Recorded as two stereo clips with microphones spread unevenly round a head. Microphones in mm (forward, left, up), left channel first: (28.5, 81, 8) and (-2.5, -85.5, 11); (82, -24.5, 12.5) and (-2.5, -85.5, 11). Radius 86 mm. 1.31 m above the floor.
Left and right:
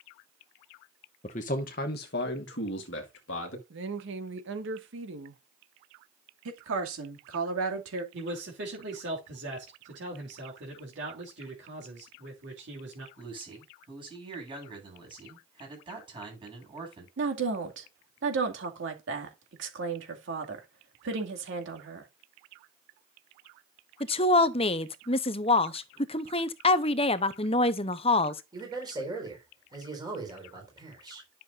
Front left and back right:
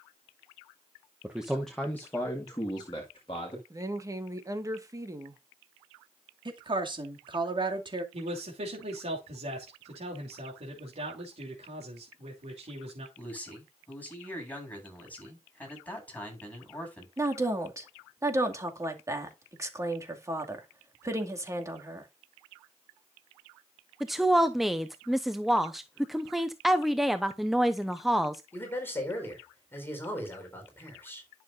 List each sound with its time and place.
1.2 s a man speaking: 135° left, 0.8 m; by 3.6 s 100° left, 2 m
3.7 s a woman speaking: 85° right, 1.6 m
6.5 s a woman speaking: 105° right, 2.5 m
8.1 s a man speaking: 130° right, 3 m
13.2 s a man speaking: 40° right, 8.5 m
17.2 s a woman speaking: 85° right, 2.5 m
24.0 s a woman speaking: 130° left, 0.7 m
28.5 s a man speaking: 35° right, 4 m